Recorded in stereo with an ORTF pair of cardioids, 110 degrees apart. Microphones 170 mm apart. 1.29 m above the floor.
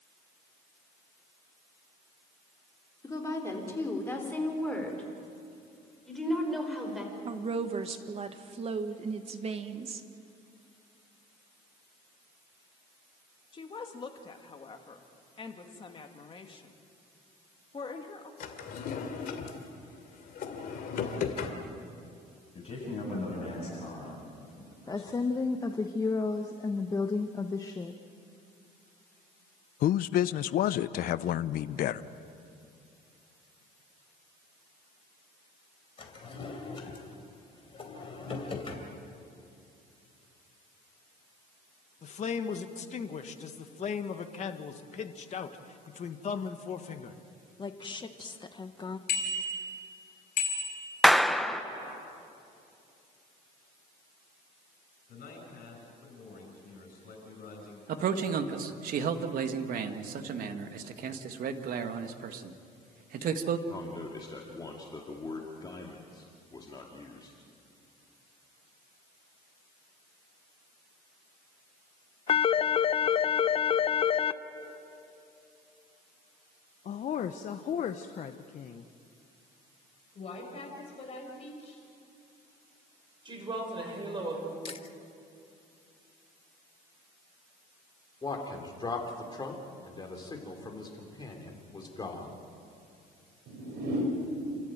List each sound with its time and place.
3.0 s a woman speaking: 20° left, 4 m; by 7.1 s straight ahead, 5.5 m
7.3 s a woman speaking: 40° right, 1.6 m
13.5 s a woman speaking: 30° left, 2 m
18.4 s a drawer: 55° left, 2.5 m
22.6 s a man speaking: 35° left, 7 m
24.9 s a woman speaking: 20° left, 1.0 m
29.8 s a man speaking: 60° left, 0.6 m
36.0 s a drawer: 30° left, 3 m
42.0 s a man speaking: 45° left, 1.6 m
47.6 s a woman speaking: 30° left, 1.5 m
49.1 s a bicycle bell: 55° left, 5.5 m
51.0 s a clap: straight ahead, 0.8 m
55.1 s a man speaking: 60° left, 9 m
57.9 s a man speaking: 60° right, 1.7 m
63.7 s a man speaking: 25° left, 2.5 m
72.3 s a phone ringing: 35° left, 0.5 m
76.8 s a woman speaking: 45° left, 0.9 m
80.2 s a woman speaking: 35° left, 6 m
83.2 s a woman speaking: 30° right, 6 m
84.7 s chewing: 35° left, 1.1 m
88.2 s a man speaking: 25° left, 3.5 m
93.5 s a whoosh: 65° right, 5.5 m